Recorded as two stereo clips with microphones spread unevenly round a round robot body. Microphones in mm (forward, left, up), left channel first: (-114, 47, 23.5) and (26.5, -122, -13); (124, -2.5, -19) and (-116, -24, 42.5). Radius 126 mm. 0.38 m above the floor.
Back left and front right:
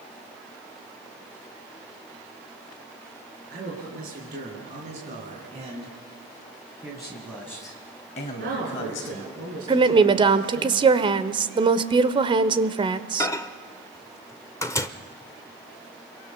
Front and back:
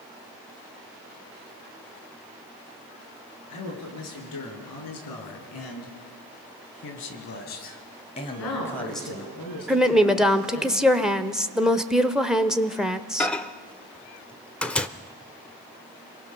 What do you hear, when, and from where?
3.5 s a man speaking: 5° left, 6 m; by 9.3 s 100° left, 2.5 m
8.4 s a woman speaking: straight ahead, 5 m
9.7 s a woman speaking: 65° right, 0.9 m
13.2 s a microwave: 50° left, 0.6 m